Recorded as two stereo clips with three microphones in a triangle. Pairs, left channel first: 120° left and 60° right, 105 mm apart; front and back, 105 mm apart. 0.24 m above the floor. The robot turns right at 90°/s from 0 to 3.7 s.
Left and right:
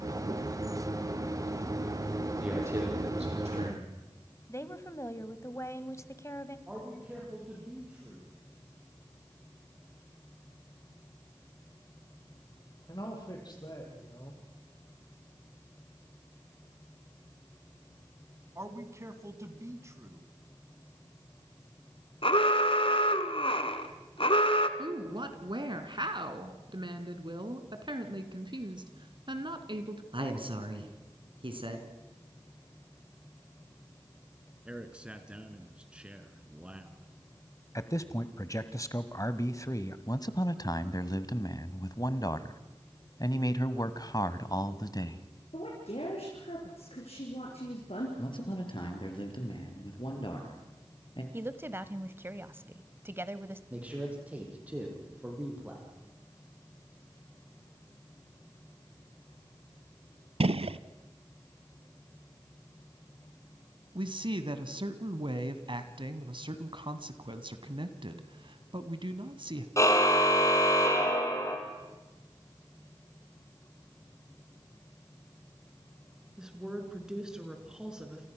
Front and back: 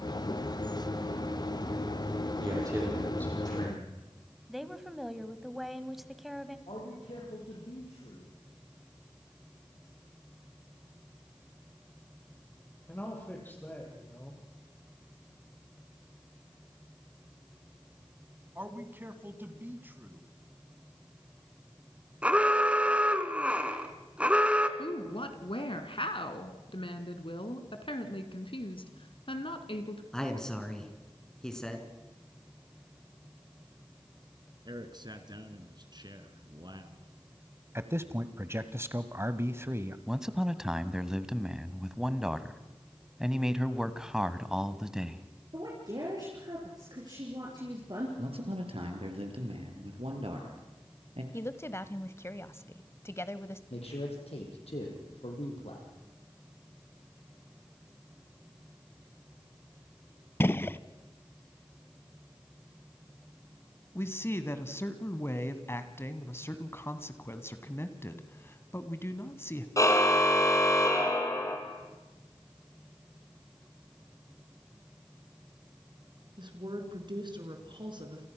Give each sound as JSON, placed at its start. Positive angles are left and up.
{"t": 2.4, "sound": "a man speaking", "azimuth_deg": -145, "distance_m": 9.0}
{"t": 4.5, "sound": "a woman speaking", "azimuth_deg": 95, "distance_m": 1.5}
{"t": 6.7, "sound": "a man speaking", "azimuth_deg": 20, "distance_m": 7.0}
{"t": 12.9, "sound": "a man speaking", "azimuth_deg": 70, "distance_m": 7.0}
{"t": 18.6, "sound": "a man speaking", "azimuth_deg": -115, "distance_m": 2.5}
{"t": 22.2, "sound": "an alarm", "azimuth_deg": 105, "distance_m": 1.6}
{"t": 24.8, "sound": "a woman speaking", "azimuth_deg": -25, "distance_m": 3.0}
{"t": 30.1, "sound": "a man speaking", "azimuth_deg": -85, "distance_m": 3.5}
{"t": 34.6, "sound": "a man speaking", "azimuth_deg": -140, "distance_m": 2.5}
{"t": 37.8, "sound": "a man speaking", "azimuth_deg": 140, "distance_m": 1.1}
{"t": 40.1, "sound": "a man speaking", "azimuth_deg": 100, "distance_m": 1.3}
{"t": 45.5, "sound": "a woman speaking", "azimuth_deg": 130, "distance_m": 5.0}
{"t": 48.2, "sound": "a man speaking", "azimuth_deg": 155, "distance_m": 5.0}
{"t": 51.3, "sound": "a woman speaking", "azimuth_deg": -25, "distance_m": 1.2}
{"t": 53.7, "sound": "a man speaking", "azimuth_deg": 15, "distance_m": 7.5}
{"t": 60.4, "sound": "a gunshot", "azimuth_deg": -70, "distance_m": 0.5}
{"t": 64.0, "sound": "a man speaking", "azimuth_deg": -60, "distance_m": 1.8}
{"t": 69.8, "sound": "a car horn", "azimuth_deg": 60, "distance_m": 3.0}
{"t": 76.4, "sound": "a woman speaking", "azimuth_deg": -145, "distance_m": 3.5}